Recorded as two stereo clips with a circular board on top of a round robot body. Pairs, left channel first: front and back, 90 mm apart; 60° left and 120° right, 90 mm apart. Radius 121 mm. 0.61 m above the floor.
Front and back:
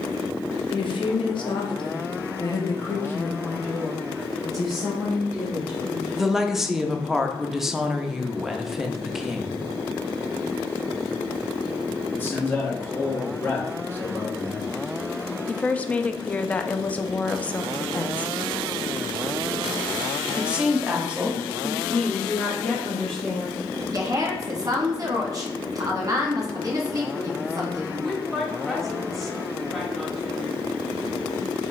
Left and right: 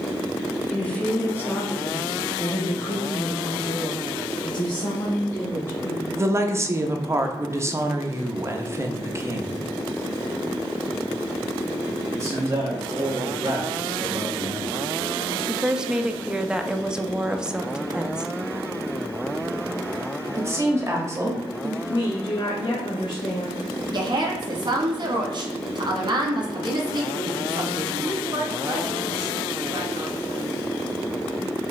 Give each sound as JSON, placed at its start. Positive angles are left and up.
{"t": 0.7, "sound": "a woman speaking", "azimuth_deg": -15, "distance_m": 1.4}
{"t": 6.2, "sound": "a woman speaking", "azimuth_deg": -95, "distance_m": 0.7}
{"t": 12.1, "sound": "a man speaking", "azimuth_deg": -65, "distance_m": 1.5}
{"t": 15.5, "sound": "a woman speaking", "azimuth_deg": -50, "distance_m": 0.6}
{"t": 20.4, "sound": "a woman speaking", "azimuth_deg": -115, "distance_m": 1.3}
{"t": 21.9, "sound": "a woman speaking", "azimuth_deg": 75, "distance_m": 1.0}
{"t": 23.9, "sound": "a woman speaking", "azimuth_deg": -140, "distance_m": 1.0}
{"t": 27.9, "sound": "a woman speaking", "azimuth_deg": -90, "distance_m": 1.9}